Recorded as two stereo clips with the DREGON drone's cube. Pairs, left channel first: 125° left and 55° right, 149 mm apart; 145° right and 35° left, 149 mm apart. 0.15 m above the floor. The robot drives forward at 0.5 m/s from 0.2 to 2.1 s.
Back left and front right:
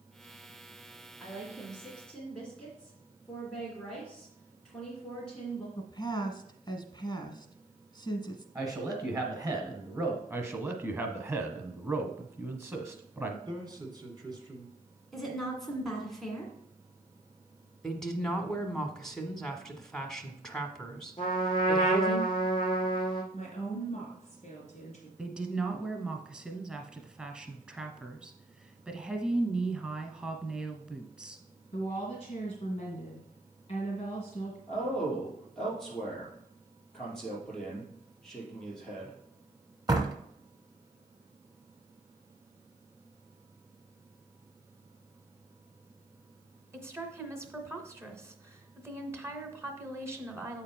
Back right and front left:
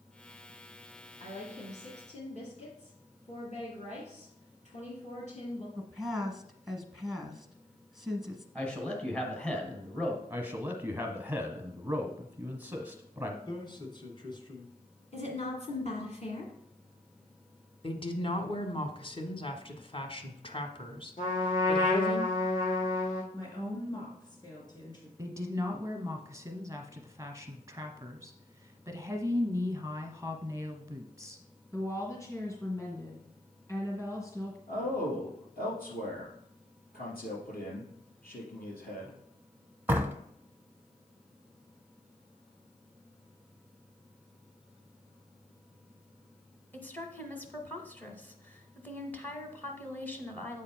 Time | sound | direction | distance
1.2 | a woman speaking | 145° right | 2.5 m
5.8 | a woman speaking | 120° left | 1.2 m
8.6 | a man speaking | 75° right | 1.7 m
10.3 | a man speaking | 25° right | 1.2 m
13.5 | a man speaking | 105° right | 1.9 m
15.1 | a woman speaking | 145° right | 1.9 m
17.8 | a woman speaking | 150° right | 1.2 m
21.2 | a trumpet | 175° right | 2.0 m
23.3 | a woman speaking | 155° left | 2.5 m
25.2 | a woman speaking | 15° left | 1.0 m
31.7 | a woman speaking | 150° left | 2 m
34.7 | a man speaking | 150° right | 4 m
39.9 | a door slam | 30° right | 0.9 m
46.7 | a woman speaking | 90° right | 1.2 m